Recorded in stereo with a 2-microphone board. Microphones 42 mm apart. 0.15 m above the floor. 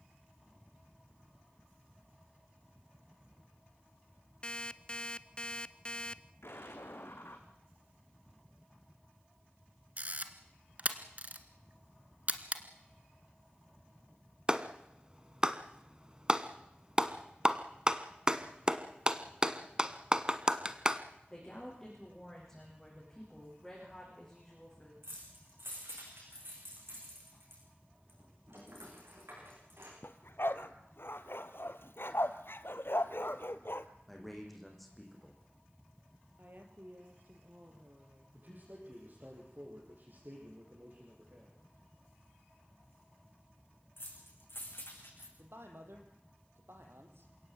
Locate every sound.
4.4 s an alarm clock: 25° left (ahead or behind), 0.6 m
6.4 s an explosion: 75° left (ahead or behind), 3.5 m
10.0 s a camera shutter: 35° right (ahead or behind), 1.6 m
14.5 s a clap: 20° right (ahead or behind), 1.2 m
21.3 s a woman speaking: 10° left (ahead or behind), 9.5 m
25.0 s keys jangling: 85° right, 9.5 m
30.0 s a dog barking: 75° left (ahead or behind), 1.3 m
34.1 s a man speaking: 5° left (ahead or behind), 6.5 m
36.4 s a woman speaking: 50° right (ahead or behind), 4 m
38.3 s a man speaking: 50° right (ahead or behind), 6 m
44.0 s keys jangling: 70° left (ahead or behind), 7.5 m
45.4 s a man speaking: 75° right (ahead or behind), 5 m